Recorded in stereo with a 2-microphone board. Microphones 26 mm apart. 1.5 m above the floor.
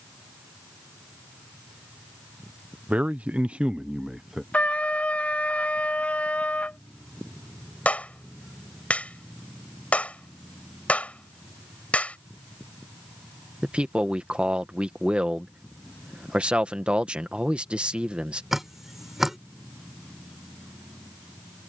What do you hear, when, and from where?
2.9 s a man speaking: 85° right; by 4.4 s 15° right (ahead or behind)
4.5 s a trumpet: 75° left (ahead or behind)
7.8 s a clap: 80° left
13.6 s a man speaking: 50° right (ahead or behind)
18.5 s dripping: 15° right (ahead or behind)